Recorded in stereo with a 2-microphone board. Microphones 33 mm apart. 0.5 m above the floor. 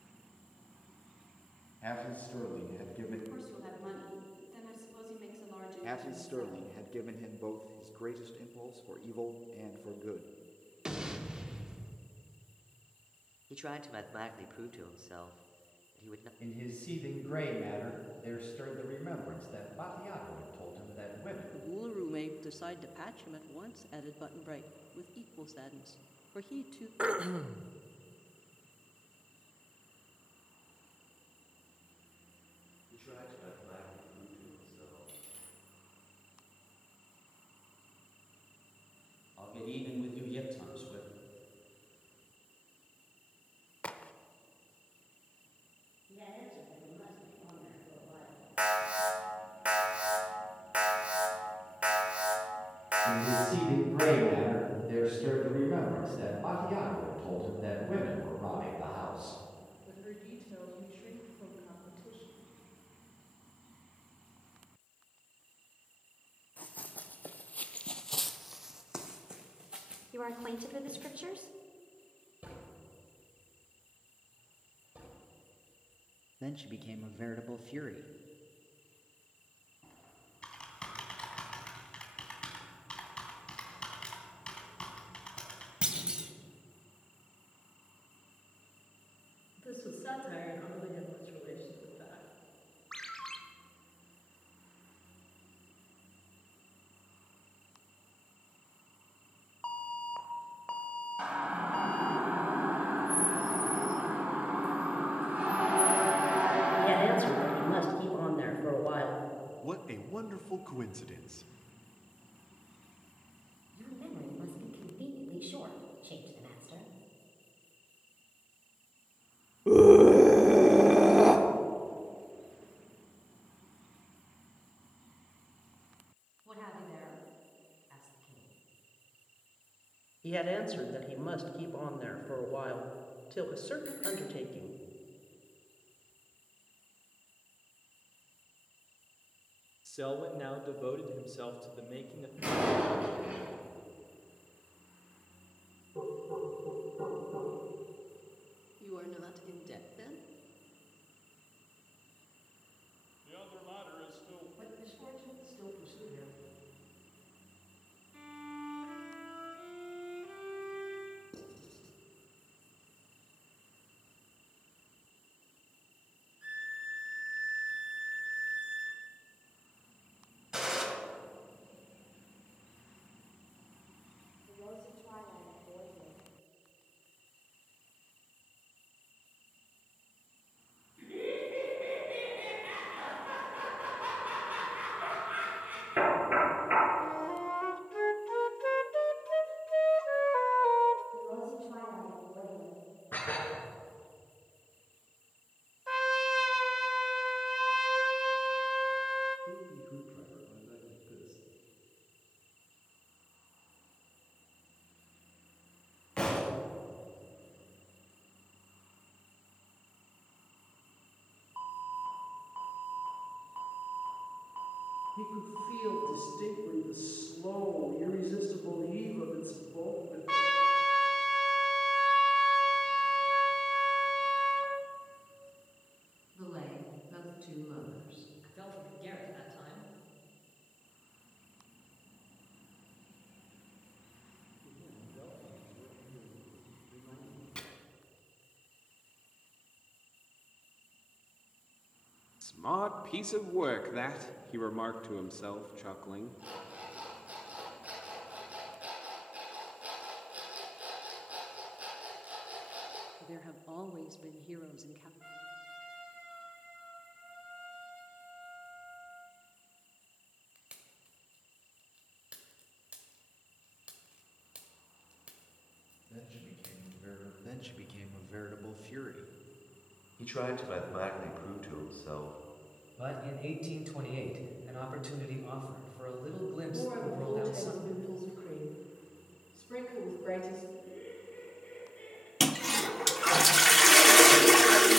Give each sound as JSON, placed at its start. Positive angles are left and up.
{"t": 1.8, "sound": "a man speaking", "side_deg": 55, "distance_m": 3.0}
{"t": 3.3, "sound": "a woman speaking", "side_deg": -10, "distance_m": 4.0}
{"t": 5.8, "sound": "a man speaking", "side_deg": -5, "distance_m": 0.9}
{"t": 10.8, "sound": "an explosion", "side_deg": -25, "distance_m": 1.3}
{"t": 13.5, "sound": "a man speaking", "side_deg": -35, "distance_m": 0.8}
{"t": 16.4, "sound": "a man speaking", "side_deg": 55, "distance_m": 2.0}
{"t": 21.5, "sound": "a woman speaking", "side_deg": 10, "distance_m": 0.7}
{"t": 27.0, "sound": "throat clearing", "side_deg": -40, "distance_m": 0.6}
{"t": 32.9, "sound": "a man speaking", "side_deg": 30, "distance_m": 7.0}
{"t": 35.1, "sound": "a dropped coin", "side_deg": 0, "distance_m": 4.5}
{"t": 39.4, "sound": "a man speaking", "side_deg": 25, "distance_m": 3.0}
{"t": 43.8, "sound": "a crack", "side_deg": 35, "distance_m": 0.7}
{"t": 46.1, "sound": "a woman speaking", "side_deg": -75, "distance_m": 8.0}
{"t": 48.6, "sound": "an alarm", "side_deg": -50, "distance_m": 3.0}
{"t": 53.0, "sound": "a man speaking", "side_deg": -35, "distance_m": 4.0}
{"t": 59.9, "sound": "a woman speaking", "side_deg": 25, "distance_m": 2.5}
{"t": 66.6, "sound": "running footsteps", "side_deg": 65, "distance_m": 1.7}
{"t": 70.1, "sound": "a woman speaking", "side_deg": -50, "distance_m": 1.4}
{"t": 72.4, "sound": "a thud", "side_deg": -50, "distance_m": 7.5}
{"t": 76.4, "sound": "a man speaking", "side_deg": -20, "distance_m": 0.7}
{"t": 79.8, "sound": "typing on a keyboard", "side_deg": 25, "distance_m": 3.0}
{"t": 85.8, "sound": "a clunk", "side_deg": -30, "distance_m": 1.6}
{"t": 89.6, "sound": "a woman speaking", "side_deg": 80, "distance_m": 6.5}
{"t": 92.9, "sound": "a ringtone", "side_deg": 10, "distance_m": 1.6}
{"t": 99.6, "sound": "an alarm", "side_deg": 40, "distance_m": 1.2}
{"t": 101.2, "sound": "a siren", "side_deg": -45, "distance_m": 2.5}
{"t": 106.8, "sound": "a woman speaking", "side_deg": 60, "distance_m": 2.5}
{"t": 109.6, "sound": "a man speaking", "side_deg": 15, "distance_m": 0.8}
{"t": 113.7, "sound": "a woman speaking", "side_deg": -65, "distance_m": 3.0}
{"t": 119.7, "sound": "a scream", "side_deg": -15, "distance_m": 0.9}
{"t": 126.5, "sound": "a woman speaking", "side_deg": -20, "distance_m": 4.5}
{"t": 130.2, "sound": "a woman speaking", "side_deg": 30, "distance_m": 2.0}
{"t": 133.8, "sound": "a bicycle bell", "side_deg": 45, "distance_m": 4.5}
{"t": 139.8, "sound": "a man speaking", "side_deg": 0, "distance_m": 1.2}
{"t": 142.4, "sound": "a door slam", "side_deg": -65, "distance_m": 7.5}
{"t": 145.9, "sound": "knocking", "side_deg": -60, "distance_m": 7.0}
{"t": 148.8, "sound": "a woman speaking", "side_deg": 10, "distance_m": 1.4}
{"t": 153.2, "sound": "a man speaking", "side_deg": 5, "distance_m": 2.5}
{"t": 154.6, "sound": "a man speaking", "side_deg": -45, "distance_m": 5.0}
{"t": 158.1, "sound": "a violin", "side_deg": -25, "distance_m": 1.6}
{"t": 161.3, "sound": "writing", "side_deg": 15, "distance_m": 1.9}
{"t": 166.4, "sound": "a violin", "side_deg": -40, "distance_m": 5.0}
{"t": 170.5, "sound": "a gunshot", "side_deg": -20, "distance_m": 3.0}
{"t": 174.5, "sound": "a woman speaking", "side_deg": 35, "distance_m": 1.9}
{"t": 181.0, "sound": "laughter", "side_deg": -65, "distance_m": 5.0}
{"t": 185.0, "sound": "hammering", "side_deg": -80, "distance_m": 6.0}
{"t": 187.0, "sound": "a flute", "side_deg": 20, "distance_m": 0.7}
{"t": 191.1, "sound": "a woman speaking", "side_deg": -30, "distance_m": 6.5}
{"t": 193.1, "sound": "dishes clattering", "side_deg": 85, "distance_m": 5.0}
{"t": 195.9, "sound": "a trumpet", "side_deg": -5, "distance_m": 1.4}
{"t": 199.5, "sound": "a man speaking", "side_deg": -35, "distance_m": 4.0}
{"t": 206.2, "sound": "a thud", "side_deg": 20, "distance_m": 6.5}
{"t": 211.6, "sound": "an alarm", "side_deg": -75, "distance_m": 4.5}
{"t": 215.2, "sound": "a woman speaking", "side_deg": 75, "distance_m": 4.5}
{"t": 220.3, "sound": "a trumpet", "side_deg": -5, "distance_m": 2.5}
{"t": 226.3, "sound": "a woman speaking", "side_deg": -50, "distance_m": 6.0}
{"t": 228.4, "sound": "a man speaking", "side_deg": -10, "distance_m": 7.0}
{"t": 234.6, "sound": "a man speaking", "side_deg": 75, "distance_m": 6.0}
{"t": 237.6, "sound": "chopping", "side_deg": 25, "distance_m": 1.8}
{"t": 242.4, "sound": "a man speaking", "side_deg": 20, "distance_m": 0.8}
{"t": 246.4, "sound": "an alarm clock", "side_deg": -50, "distance_m": 8.0}
{"t": 253.2, "sound": "a woman speaking", "side_deg": -25, "distance_m": 0.8}
{"t": 255.2, "sound": "a trumpet", "side_deg": -10, "distance_m": 8.0}
{"t": 260.6, "sound": "a pop", "side_deg": -35, "distance_m": 2.0}
{"t": 266.1, "sound": "a man speaking", "side_deg": -10, "distance_m": 7.5}
{"t": 267.4, "sound": "a man speaking", "side_deg": -15, "distance_m": 1.4}
{"t": 270.2, "sound": "a man speaking", "side_deg": 55, "distance_m": 2.0}
{"t": 273.0, "sound": "a man speaking", "side_deg": -35, "distance_m": 3.0}
{"t": 276.7, "sound": "a woman speaking", "side_deg": 25, "distance_m": 8.5}
{"t": 280.7, "sound": "laughter", "side_deg": 45, "distance_m": 4.0}
{"t": 282.4, "sound": "a toilet flushing", "side_deg": 0, "distance_m": 0.6}